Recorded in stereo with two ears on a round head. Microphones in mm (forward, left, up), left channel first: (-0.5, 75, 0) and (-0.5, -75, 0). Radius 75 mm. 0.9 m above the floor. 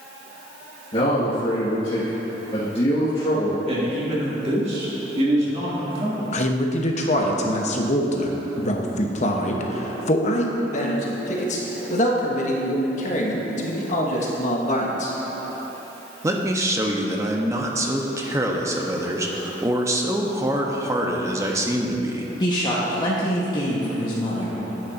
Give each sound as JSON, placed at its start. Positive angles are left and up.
{"t": 0.9, "sound": "a man speaking", "side_deg": 35, "distance_m": 1.6}
{"t": 3.7, "sound": "a man speaking", "side_deg": -35, "distance_m": 2.0}
{"t": 6.3, "sound": "a man speaking", "side_deg": 40, "distance_m": 0.9}
{"t": 10.6, "sound": "a man speaking", "side_deg": 45, "distance_m": 1.3}
{"t": 16.2, "sound": "a man speaking", "side_deg": -20, "distance_m": 0.8}
{"t": 22.4, "sound": "a man speaking", "side_deg": 25, "distance_m": 1.1}